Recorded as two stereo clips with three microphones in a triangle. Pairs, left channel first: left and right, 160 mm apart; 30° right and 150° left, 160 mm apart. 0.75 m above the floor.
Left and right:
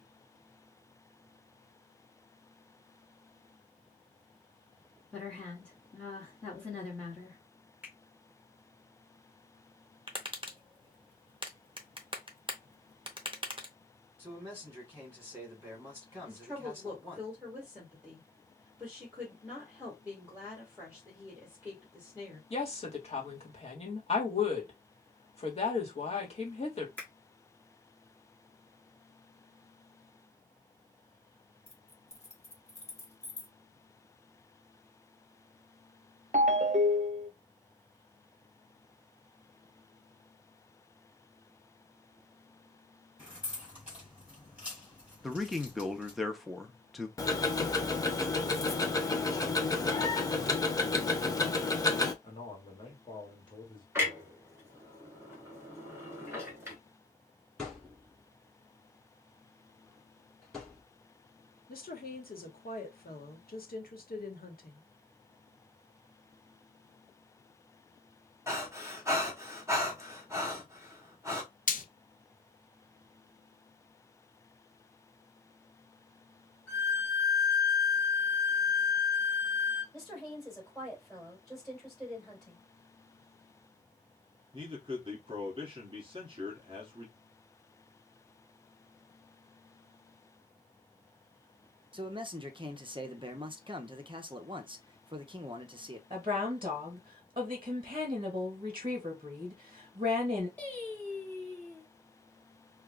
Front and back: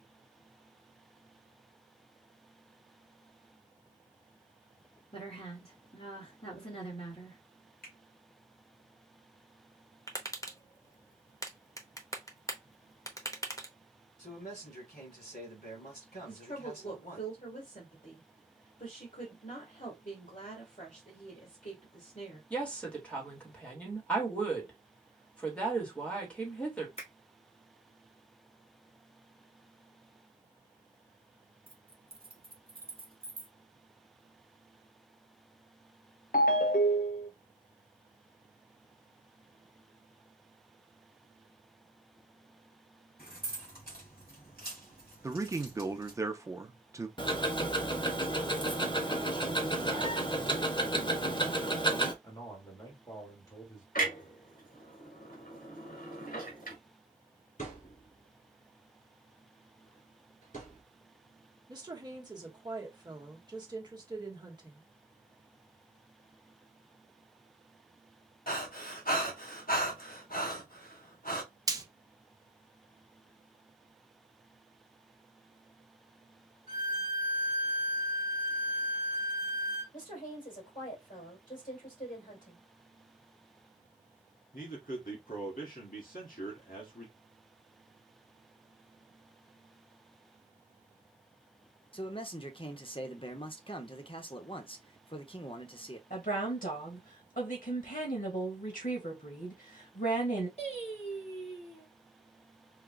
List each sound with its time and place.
5.1 s a woman speaking: 10° left, 1.6 m
7.8 s a finger snap: 10° right, 1.7 m
10.1 s tapping: 85° right, 0.7 m
14.2 s a man speaking: 15° right, 3 m
16.2 s a woman speaking: 15° right, 1.7 m
22.5 s a woman speaking: 50° left, 1.4 m
27.0 s a finger snap: 10° left, 1.7 m
31.7 s keys jangling: 135° left, 0.8 m
36.3 s a ringtone: 50° right, 0.5 m
43.2 s keys jangling: 5° right, 3.5 m
45.2 s a man speaking: 175° right, 0.5 m
47.2 s ticking: 25° left, 0.6 m
52.2 s a man speaking: 35° left, 1.5 m
54.0 s a clunk: 15° right, 1.6 m
57.6 s a thud: 5° left, 2 m
61.7 s a woman speaking: 90° left, 1.1 m
68.5 s breathing: 20° right, 1.0 m
71.7 s frying: 90° left, 0.6 m
76.7 s a violin: 10° left, 3.5 m
79.9 s a woman speaking: 5° left, 3.5 m
84.5 s a man speaking: 35° right, 1.6 m
91.9 s a man speaking: 60° right, 0.6 m
96.1 s a woman speaking: 35° right, 1.1 m
100.6 s singing: 10° left, 1.8 m